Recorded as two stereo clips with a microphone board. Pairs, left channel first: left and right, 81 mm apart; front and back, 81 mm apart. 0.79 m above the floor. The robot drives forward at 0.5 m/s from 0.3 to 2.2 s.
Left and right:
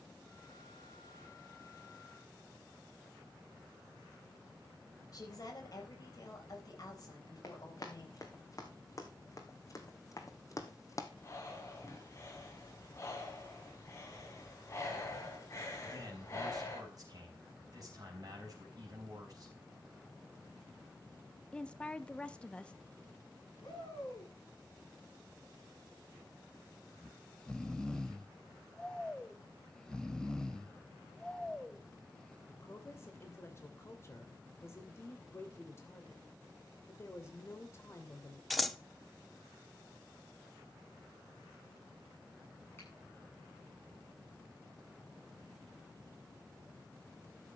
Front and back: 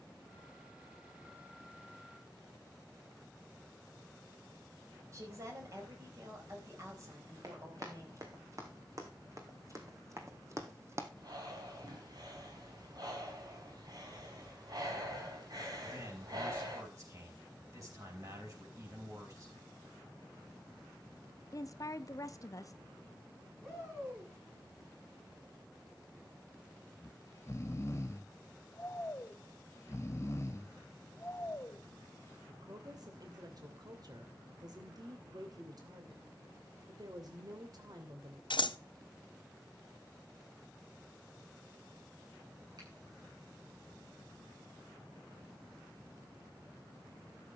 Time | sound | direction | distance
5.1 | a woman speaking | 130° left | 4.5 m
7.4 | running footsteps | 135° left | 3.5 m
11.2 | breathing | 145° left | 3.5 m
15.8 | a man speaking | 135° right | 5 m
21.5 | a woman speaking | 20° left | 0.9 m
23.6 | a shout | 120° left | 9 m
26.9 | snoring | 15° left | 0.7 m
32.5 | a woman speaking | 145° left | 2.5 m
38.5 | scissors | straight ahead | 0.6 m
42.8 | a finger snap | 150° left | 9 m